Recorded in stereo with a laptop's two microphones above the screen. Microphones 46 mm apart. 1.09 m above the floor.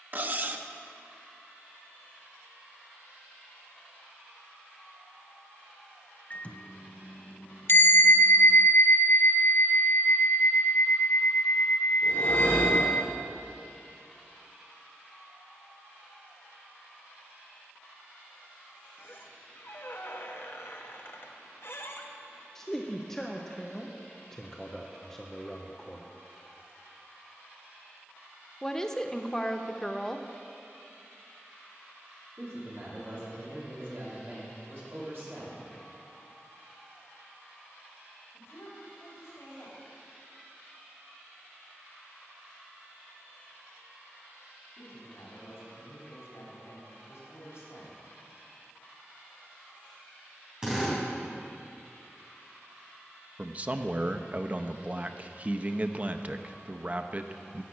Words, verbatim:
Sneaky tattletale, Tim called out from somewhere around the corner. What is it? Inquired the girl. The truth of the matter was that the very busy hour of the bank was overslept. I do not intend to stay alone. The truth of the matter was that the very busy hour of the bank was overslept. From somewhere out on the black, heaving Atlantic, the rapid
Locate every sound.
0.1 s cutlery clinking: 40° right (ahead or behind), 0.7 m
6.3 s a microwave: 30° left (ahead or behind), 0.5 m
7.7 s a bell: 55° left (ahead or behind), 0.6 m
12.0 s a whoosh: 50° left (ahead or behind), 4 m
19.0 s a squeak: 60° left (ahead or behind), 0.9 m
22.6 s a man speaking: 10° left (ahead or behind), 0.6 m
28.6 s a woman speaking: 10° left (ahead or behind), 0.9 m
32.4 s a man speaking: 55° right (ahead or behind), 3.5 m
38.3 s a woman speaking: 70° left (ahead or behind), 4.5 m
44.8 s a man speaking: 80° left, 3.5 m
50.6 s a drill: 10° right (ahead or behind), 3 m
53.4 s a man speaking: 35° right (ahead or behind), 0.7 m